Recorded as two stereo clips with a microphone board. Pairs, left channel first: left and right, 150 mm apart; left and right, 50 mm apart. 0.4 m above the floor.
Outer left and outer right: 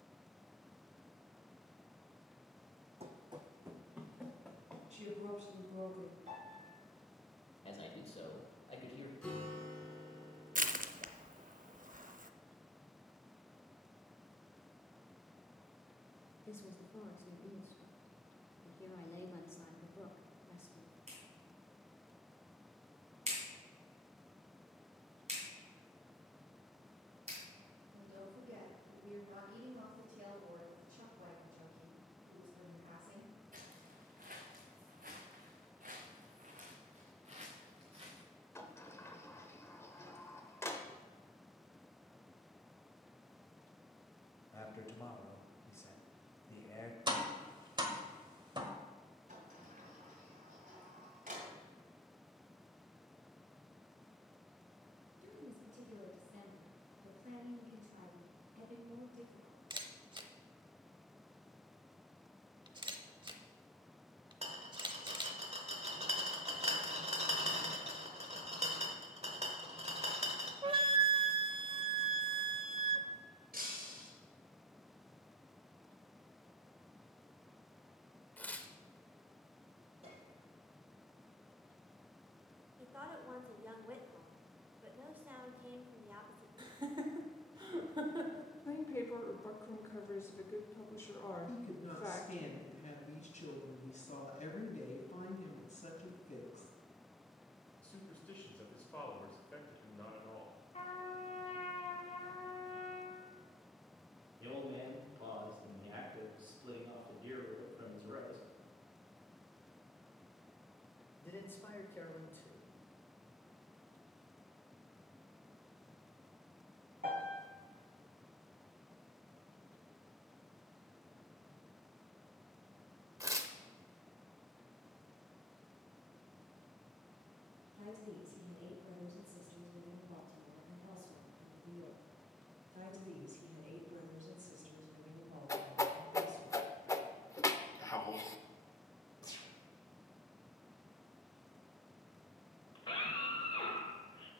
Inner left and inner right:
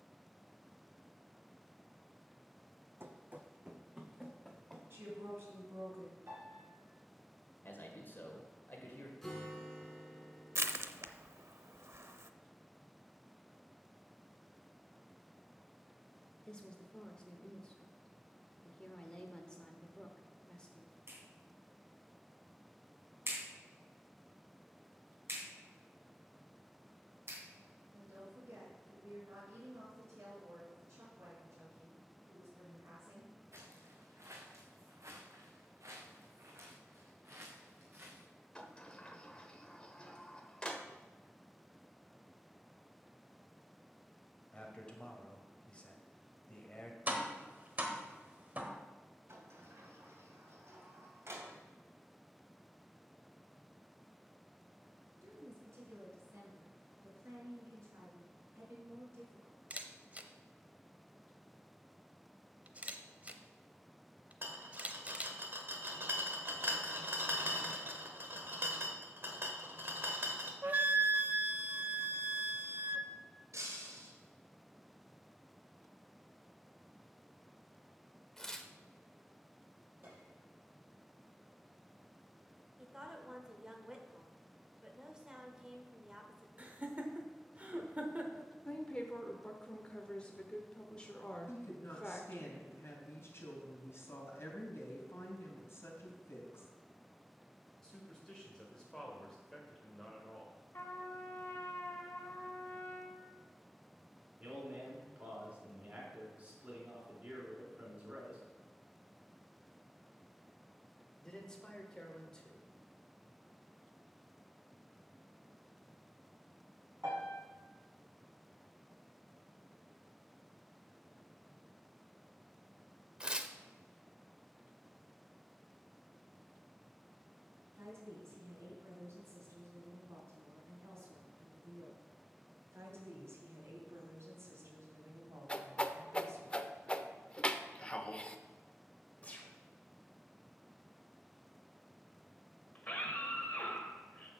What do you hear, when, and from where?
3.0 s running footsteps: 45° right (ahead or behind), 1.1 m; by 4.8 s 5° left (ahead or behind), 2 m
4.9 s a woman speaking: 50° right (ahead or behind), 4 m
6.3 s a piano: 50° right (ahead or behind), 4 m
7.7 s a man speaking: 45° left (ahead or behind), 1.5 m
9.2 s a guitar: 5° left (ahead or behind), 1.9 m
10.6 s crushing: 65° right (ahead or behind), 0.5 m
16.4 s a woman speaking: 20° left (ahead or behind), 0.9 m
21.1 s a clap: 50° right (ahead or behind), 2.5 m
27.9 s a woman speaking: 60° right (ahead or behind), 4.5 m
33.5 s footsteps: 70° right (ahead or behind), 2 m; by 38.3 s 40° right (ahead or behind), 2.5 m
38.5 s a sliding door: 20° left (ahead or behind), 0.9 m
44.5 s a man speaking: 20° left (ahead or behind), 1.7 m
47.1 s tapping: 30° right (ahead or behind), 1.2 m
49.3 s a sliding door: 65° right (ahead or behind), 2 m
55.2 s a woman speaking: 55° right (ahead or behind), 4 m
59.7 s a camera shutter: 30° right (ahead or behind), 0.8 m
64.4 s a rattle: 45° right (ahead or behind), 1.3 m
70.6 s a flute: 35° right (ahead or behind), 0.6 m
73.5 s breaking glass: 80° right, 2.5 m
78.4 s tearing paper: 10° left (ahead or behind), 0.7 m
80.0 s a piano: 45° right (ahead or behind), 4.5 m
82.8 s a woman speaking: 10° right (ahead or behind), 1.2 m
86.6 s laughter: 30° right (ahead or behind), 0.9 m
88.7 s a woman speaking: 20° left (ahead or behind), 0.8 m
91.5 s a woman speaking: 55° left (ahead or behind), 2.5 m
97.8 s a man speaking: 10° left (ahead or behind), 1.4 m
100.7 s a trumpet: 45° left (ahead or behind), 2.0 m
104.4 s a man speaking: 30° right (ahead or behind), 4 m
111.2 s a man speaking: 15° left (ahead or behind), 1.2 m
117.0 s a piano: 80° right, 4.5 m
123.2 s tearing paper: 20° right (ahead or behind), 0.6 m
127.7 s a woman speaking: 55° right (ahead or behind), 3.5 m
132.7 s a woman speaking: 60° right (ahead or behind), 3 m
135.5 s a whoosh: 20° left (ahead or behind), 0.5 m
139.2 s a gunshot: 30° left (ahead or behind), 1.5 m
142.8 s a scream: 35° left (ahead or behind), 1.4 m